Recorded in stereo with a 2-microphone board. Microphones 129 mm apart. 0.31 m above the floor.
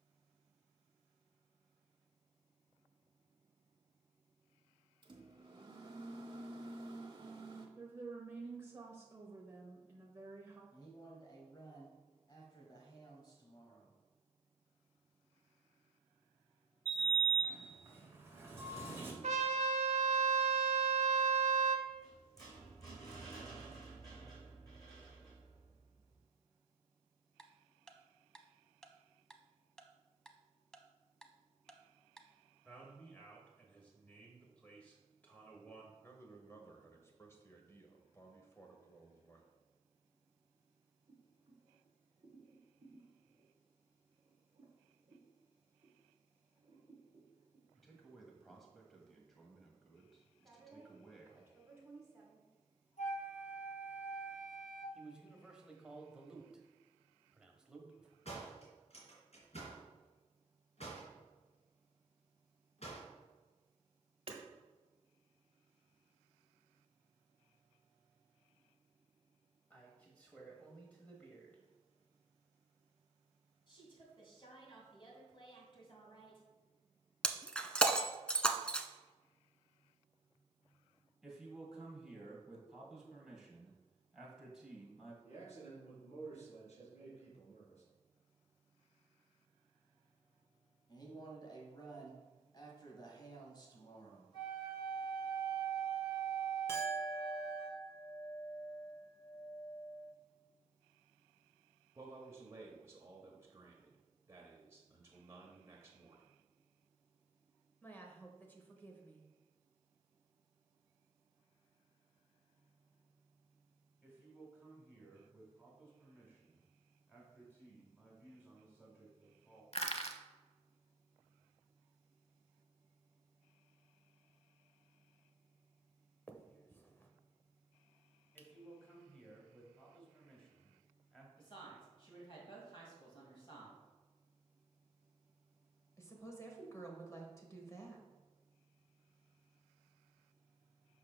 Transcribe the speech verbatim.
Serve the remaining sauce over them in a very hot... He wanted a run after the hounds tomorrow. Found me out and has named the place Tonawanda. Now that another had expressed the idea, Bonnie fought it with all his might. You take away the prospect of the enjoyment of goods, is to take away. October twenty-seventh. He was universally called the Lute, pronounced Lute. I can swear only to the beard. She took the shine off the other play actors, all right. If you will come here, with Papa's permission, after tea, I... The accident with the motor sledge has made people nervous. And he wanted a run after the hounds tomorrow. Twelve hours away was all that was granted. That is, until nine the next morning. May I hope that you forgive me? If you will come here, with Papa's permission, after tea, my views on the subject will fall. If you will come here, with Papa's permission, after... Besides, she would have had both high schools on her side. I suppose every girl would like to do that.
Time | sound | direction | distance
5.0 | a microwave | 35° right (ahead or behind) | 1.0 m
7.8 | a woman speaking | 20° right (ahead or behind) | 1.0 m
10.7 | a man speaking | 35° left (ahead or behind) | 1.2 m
16.9 | a sliding door | 20° right (ahead or behind) | 1.4 m
19.2 | a trumpet | 75° right (ahead or behind) | 1.0 m
21.9 | a rattle | 30° left (ahead or behind) | 3 m
27.4 | ticking | 5° left (ahead or behind) | 0.6 m
32.6 | a man speaking | 10° left (ahead or behind) | 1.1 m
36.0 | a man speaking | 20° left (ahead or behind) | 1.1 m
41.1 | boiling | 40° right (ahead or behind) | 1.5 m
47.8 | a man speaking | centre (ahead or behind) | 1.7 m
50.4 | a woman speaking | 15° right (ahead or behind) | 1.8 m
53.0 | a flute | 80° left | 1.6 m
55.0 | a man speaking | 5° right (ahead or behind) | 1.2 m
58.2 | a door slam | 55° left (ahead or behind) | 3 m
64.3 | hammering | 50° right (ahead or behind) | 1.2 m
69.7 | a man speaking | 10° left (ahead or behind) | 1.1 m
73.7 | a woman speaking | 40° left (ahead or behind) | 2.5 m
77.2 | breaking glass | 5° left (ahead or behind) | 0.6 m
81.2 | a man speaking | centre (ahead or behind) | 2.5 m
85.2 | a man speaking | 65° left (ahead or behind) | 3 m
90.9 | a man speaking | 35° left (ahead or behind) | 1.4 m
94.3 | a flute | 40° left (ahead or behind) | 3.5 m
96.7 | a clink | 20° left (ahead or behind) | 0.6 m
102.0 | a man speaking | 25° right (ahead or behind) | 1.0 m
107.8 | a woman speaking | 15° left (ahead or behind) | 1.0 m
114.0 | a man speaking | 10° left (ahead or behind) | 1.9 m
119.7 | crushing | 55° left (ahead or behind) | 0.7 m
126.3 | a finger snap | 15° left (ahead or behind) | 0.7 m
128.3 | a man speaking | 10° left (ahead or behind) | 2 m
131.4 | a woman speaking | 45° left (ahead or behind) | 2 m
136.0 | a woman speaking | 25° left (ahead or behind) | 1.2 m